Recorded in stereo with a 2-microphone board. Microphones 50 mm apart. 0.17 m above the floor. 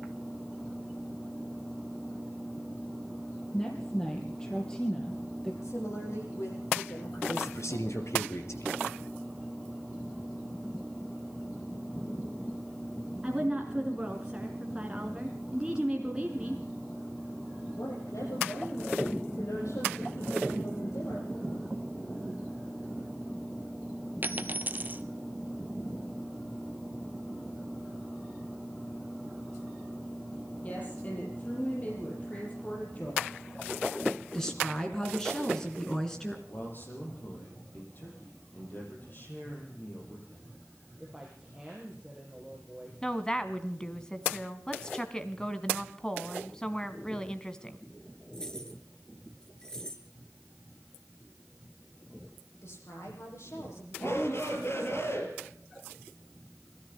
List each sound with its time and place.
3.5 s a woman speaking: 25° left (ahead or behind), 3 m
5.6 s a woman speaking: 70° left (ahead or behind), 6 m
7.3 s a man speaking: 70° left (ahead or behind), 3 m
13.2 s a woman speaking: 15° right (ahead or behind), 1.9 m
17.8 s a woman speaking: 80° left, 7 m
24.2 s a dropped coin: 40° right (ahead or behind), 1.0 m
30.6 s a woman speaking: 30° left (ahead or behind), 6 m
34.3 s a woman speaking: 10° left (ahead or behind), 2.5 m
36.5 s a man speaking: 45° left (ahead or behind), 8.5 m
41.0 s a woman speaking: centre (ahead or behind), 5 m
43.0 s a woman speaking: 15° left (ahead or behind), 1.5 m
48.3 s keys jangling: 15° left (ahead or behind), 2 m
52.6 s a woman speaking: 70° left (ahead or behind), 7.5 m
54.0 s a shout: 60° left (ahead or behind), 4.5 m